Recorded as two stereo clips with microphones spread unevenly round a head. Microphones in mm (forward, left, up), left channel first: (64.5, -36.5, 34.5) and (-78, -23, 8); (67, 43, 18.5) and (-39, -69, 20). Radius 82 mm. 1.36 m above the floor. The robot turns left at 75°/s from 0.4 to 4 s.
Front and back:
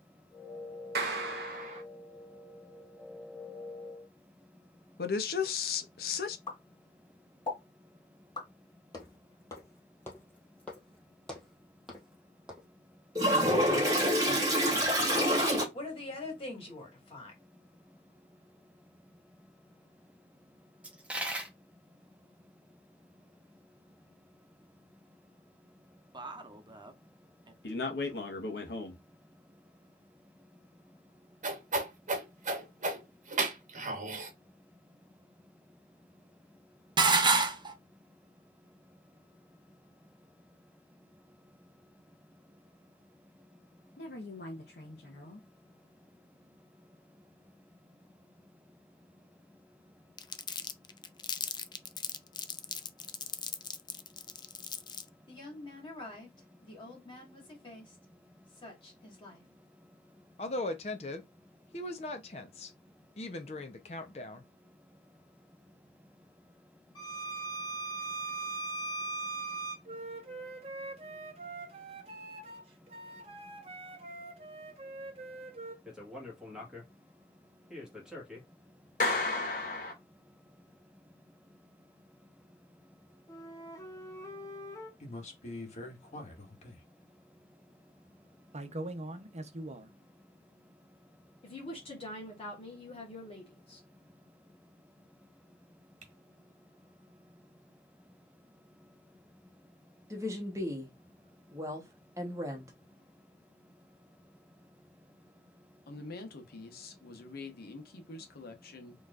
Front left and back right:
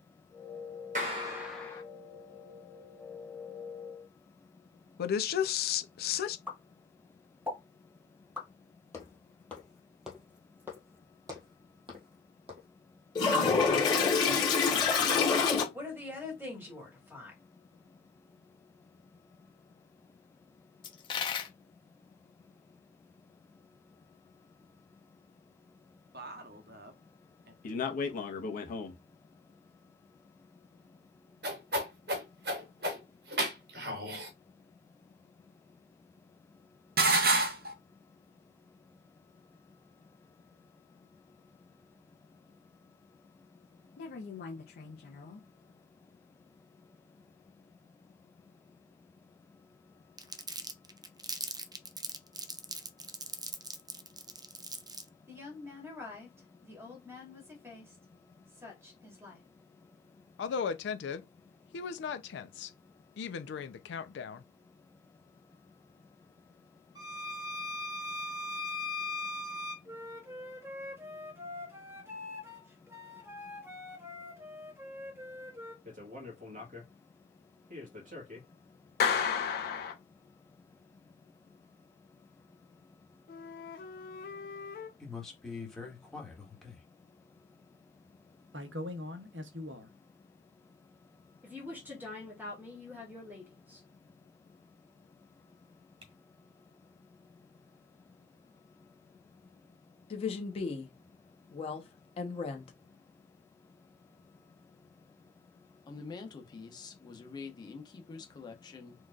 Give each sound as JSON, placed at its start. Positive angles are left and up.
{"t": 0.9, "sound": "a clap", "azimuth_deg": 180, "distance_m": 1.1}
{"t": 5.0, "sound": "a woman speaking", "azimuth_deg": 25, "distance_m": 0.7}
{"t": 6.5, "sound": "a pop", "azimuth_deg": -55, "distance_m": 2.5}
{"t": 8.9, "sound": "footsteps", "azimuth_deg": -15, "distance_m": 1.6}
{"t": 13.2, "sound": "a toilet flushing", "azimuth_deg": 110, "distance_m": 1.7}
{"t": 15.7, "sound": "a woman speaking", "azimuth_deg": -55, "distance_m": 2.5}
{"t": 20.8, "sound": "a dropped coin", "azimuth_deg": 85, "distance_m": 0.8}
{"t": 26.1, "sound": "a woman speaking", "azimuth_deg": -135, "distance_m": 1.0}
{"t": 27.6, "sound": "a man speaking", "azimuth_deg": 15, "distance_m": 1.2}
{"t": 31.4, "sound": "a whoosh", "azimuth_deg": -155, "distance_m": 1.0}
{"t": 37.0, "sound": "dishes clattering", "azimuth_deg": -125, "distance_m": 0.7}
{"t": 44.0, "sound": "a woman speaking", "azimuth_deg": 20, "distance_m": 1.0}
{"t": 50.2, "sound": "crumpling", "azimuth_deg": -70, "distance_m": 0.5}
{"t": 55.3, "sound": "a woman speaking", "azimuth_deg": -60, "distance_m": 2.5}
{"t": 60.4, "sound": "a woman speaking", "azimuth_deg": 50, "distance_m": 0.7}
{"t": 67.0, "sound": "a violin", "azimuth_deg": -70, "distance_m": 1.4}
{"t": 69.8, "sound": "a flute", "azimuth_deg": 170, "distance_m": 0.8}
{"t": 75.8, "sound": "a man speaking", "azimuth_deg": -95, "distance_m": 1.6}
{"t": 79.0, "sound": "a clap", "azimuth_deg": 25, "distance_m": 1.0}
{"t": 83.3, "sound": "a flute", "azimuth_deg": 55, "distance_m": 0.6}
{"t": 85.0, "sound": "a man speaking", "azimuth_deg": -40, "distance_m": 1.7}
{"t": 88.5, "sound": "a man speaking", "azimuth_deg": -145, "distance_m": 0.8}
{"t": 91.4, "sound": "a woman speaking", "azimuth_deg": -55, "distance_m": 1.5}
{"t": 96.0, "sound": "typing on a keyboard", "azimuth_deg": -170, "distance_m": 1.4}
{"t": 100.1, "sound": "a woman speaking", "azimuth_deg": 105, "distance_m": 1.1}
{"t": 105.9, "sound": "a woman speaking", "azimuth_deg": -15, "distance_m": 1.2}